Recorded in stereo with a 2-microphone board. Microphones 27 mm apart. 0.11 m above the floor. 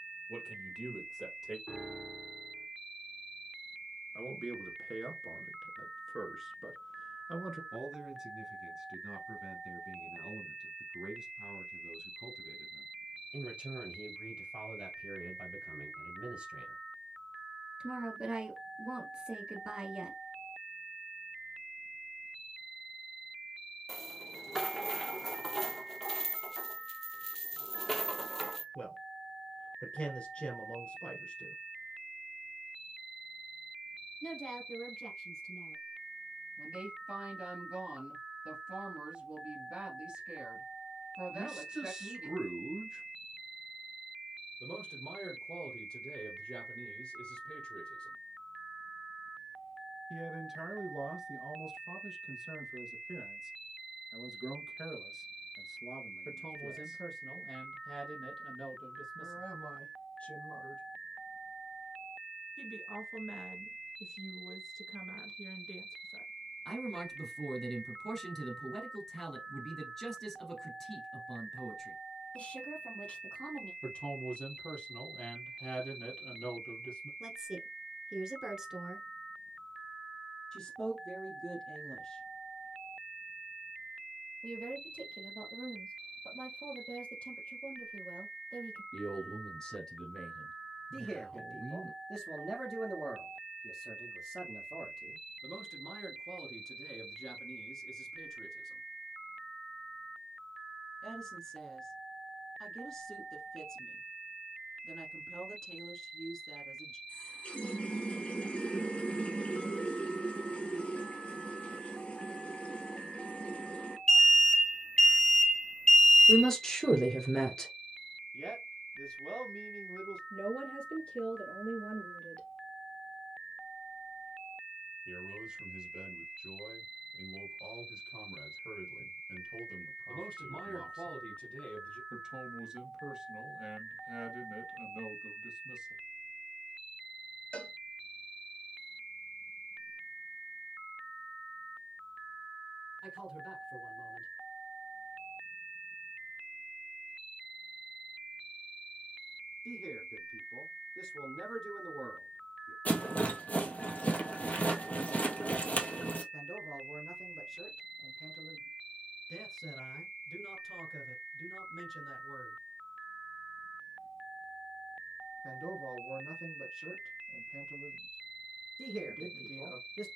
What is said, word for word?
What can you do except take? I won't be able to pay up on it at first, but I want to... All their insignificance did not prevent their being an element of the greatest power to those who cultivated them. In return, he agreed to follow that period by becoming an administrator. Tomorrow, but I won't say goodbye yet. Well, what can this gem among spiders do? No doubt there were objections to Merrick. When they find I'm gone, the farmers will be badly scared. For they'll Mister expect me to... Scrooge? The most admired quality today of the Japanese is his patriotism. He had entirely lost the almost foppish concern for his appearance, and was grown careless and slovenly. Her tone was impersonal and had in it a note of dismissal. Where am I? Jim murdered. He'd be awful mad if you was to come out here and dance with us. I remarked before that in proportion to the poetical talent would be the justice of a critique upon poetry. The sugar from which the comedy... Her tone was impersonal and had in it a note of dismissal. Let's see. Here's a bird store. She spoke very good English. We are very particular about the rooms, but my father bears the temperature wonderfully well, though he could... The old woman said to the maiden. See here, good people. We... This will never do in the world, he asserted with sudden authority. The most admired quality today of the Japanese is his patriotism. Edison says, I get a suit that fits me. Then I compel the tailors to use that as a... We must surely have met. Yet, this well-meaning little... No one has been killed and only one wounded. He arose from his bed with joy and woke all his comrades hurriedly and told them the prophecy. The most admired quality today of the... Her tone was impersonal and had in it a note of dismissal. I called her back for one moment. See here, good people. This will never do in the world. Sandoval wore nothing but shirt and pantaloon. Death, said I. Do not talk of it. Do not mention that word. Sandoval wore nothing but shirt and pantaloons. See here, good people. Of... This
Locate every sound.
0.3 s a man speaking: 5° right (ahead or behind), 2 m
1.7 s a piano: 20° left (ahead or behind), 1.4 m
4.2 s a man speaking: 5° right (ahead or behind), 1.1 m
7.7 s a man speaking: 20° right (ahead or behind), 1.4 m
13.3 s a man speaking: 45° right (ahead or behind), 1.9 m
17.8 s a woman speaking: 35° right (ahead or behind), 1.5 m
23.9 s a rattle: 5° left (ahead or behind), 0.6 m
28.8 s a man speaking: 45° left (ahead or behind), 2.5 m
34.2 s a woman speaking: 25° left (ahead or behind), 2 m
36.6 s a woman speaking: 35° right (ahead or behind), 1.5 m
41.3 s a man speaking: 25° right (ahead or behind), 1.5 m
44.6 s a man speaking: 35° left (ahead or behind), 2 m
50.1 s a man speaking: 10° right (ahead or behind), 1.3 m
56.2 s a man speaking: 5° left (ahead or behind), 1.3 m
59.2 s a woman speaking: 50° left (ahead or behind), 2.5 m
62.6 s a woman speaking: 5° left (ahead or behind), 1.3 m
66.7 s a man speaking: 10° left (ahead or behind), 1.4 m
72.3 s a woman speaking: 45° left (ahead or behind), 2.5 m
73.8 s a man speaking: 45° left (ahead or behind), 2.5 m
77.2 s a woman speaking: 25° right (ahead or behind), 1.2 m
80.5 s a woman speaking: 25° left (ahead or behind), 1.4 m
84.4 s a woman speaking: 60° left (ahead or behind), 2.5 m
88.9 s a man speaking: 25° left (ahead or behind), 1.6 m
90.9 s a man speaking: 10° left (ahead or behind), 1.5 m
95.4 s a man speaking: 20° left (ahead or behind), 1.4 m
101.0 s a woman speaking: 20° left (ahead or behind), 1.1 m
107.1 s a running tap: 55° left (ahead or behind), 1.7 m
114.1 s an alarm: 25° left (ahead or behind), 0.9 m
116.3 s a woman speaking: 15° left (ahead or behind), 1.7 m
118.3 s a man speaking: 35° left (ahead or behind), 1.7 m
120.3 s a woman speaking: 45° left (ahead or behind), 2.5 m
125.0 s a man speaking: 30° right (ahead or behind), 2.5 m
130.1 s a man speaking: 50° left (ahead or behind), 2.5 m
132.1 s a man speaking: 30° right (ahead or behind), 1.3 m
137.5 s a cowbell: 50° left (ahead or behind), 0.6 m
143.0 s a man speaking: 30° right (ahead or behind), 2.5 m
149.7 s a man speaking: 25° left (ahead or behind), 1.4 m
152.8 s a rattle: 70° left (ahead or behind), 1.0 m
156.3 s a man speaking: 5° right (ahead or behind), 1.2 m
159.3 s a man speaking: 5° left (ahead or behind), 1.4 m
165.4 s a man speaking: 20° right (ahead or behind), 1.2 m
168.8 s a man speaking: 5° left (ahead or behind), 1.2 m